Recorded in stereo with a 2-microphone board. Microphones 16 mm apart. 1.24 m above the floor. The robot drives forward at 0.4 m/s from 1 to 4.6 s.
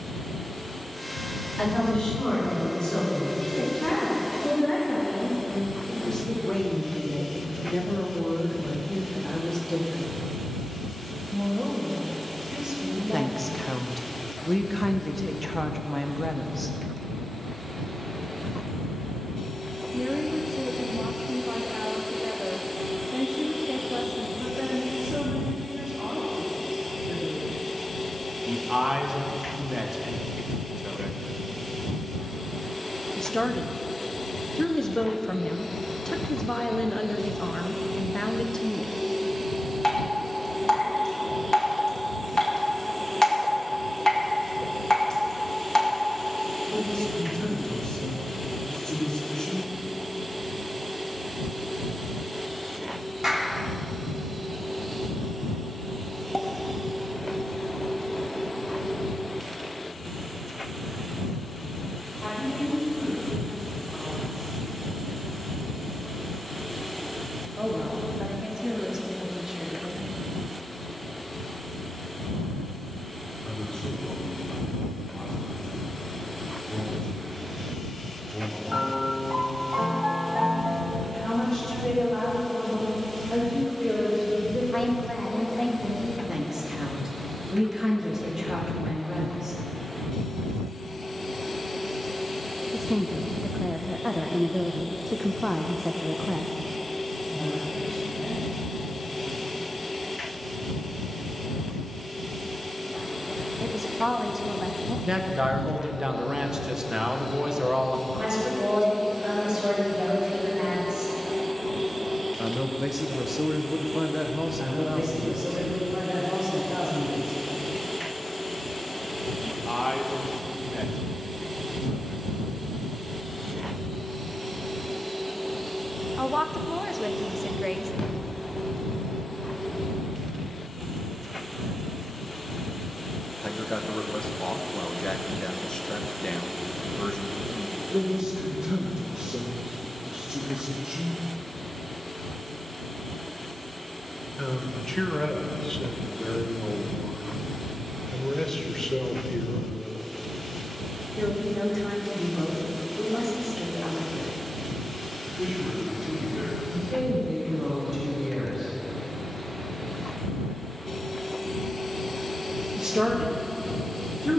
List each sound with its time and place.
1.6 s a woman speaking: 70° left (ahead or behind), 5.5 m; by 3.3 s 65° left (ahead or behind), 5.5 m
3.4 s a woman speaking: 55° left (ahead or behind), 2 m; by 5.4 s 45° left (ahead or behind), 2.5 m
5.5 s a woman speaking: 40° left (ahead or behind), 2.5 m
11.3 s a woman speaking: 75° right (ahead or behind), 2.5 m
13.1 s a woman speaking: 5° left (ahead or behind), 1.0 m
19.9 s a woman speaking: 40° right (ahead or behind), 0.7 m
24.4 s a woman speaking: 85° right, 3 m
28.5 s a man speaking: 55° right (ahead or behind), 1.5 m
33.2 s a woman speaking: 45° left (ahead or behind), 0.6 m
39.8 s dripping: 40° left (ahead or behind), 2.5 m
46.7 s a man speaking: 55° left (ahead or behind), 3 m
53.2 s a clap: 30° right (ahead or behind), 4 m
56.3 s a pop: 5° left (ahead or behind), 0.8 m
62.2 s a woman speaking: 35° left (ahead or behind), 4 m
67.6 s a woman speaking: 40° right (ahead or behind), 2.5 m
73.4 s a man speaking: 70° left (ahead or behind), 3 m
78.7 s a piano: 85° right, 3 m
81.0 s a woman speaking: 20° left (ahead or behind), 4.5 m
82.5 s a woman speaking: 45° left (ahead or behind), 4 m
84.7 s a woman speaking: 20° left (ahead or behind), 2.5 m
86.3 s a woman speaking: 30° right (ahead or behind), 2 m
92.7 s a woman speaking: 5° right (ahead or behind), 0.7 m
97.2 s a woman speaking: 55° left (ahead or behind), 5 m
103.6 s a woman speaking: 15° right (ahead or behind), 1.0 m
105.1 s a man speaking: 45° right (ahead or behind), 1.1 m
108.1 s a woman speaking: 60° right (ahead or behind), 4.5 m
112.4 s a man speaking: 10° right (ahead or behind), 0.7 m
114.6 s a man speaking: 40° right (ahead or behind), 4 m
119.4 s a man speaking: 20° left (ahead or behind), 1.7 m
126.2 s a woman speaking: 5° left (ahead or behind), 0.6 m
128.0 s a thud: 55° left (ahead or behind), 4 m
133.4 s a man speaking: 70° left (ahead or behind), 1.0 m
137.9 s a man speaking: 75° right (ahead or behind), 1.7 m
144.4 s a man speaking: 25° left (ahead or behind), 1.2 m
151.2 s a woman speaking: centre (ahead or behind), 3 m
155.2 s a man speaking: 35° right (ahead or behind), 4.5 m
156.7 s a woman speaking: centre (ahead or behind), 5.5 m
162.8 s a woman speaking: 75° right (ahead or behind), 2.0 m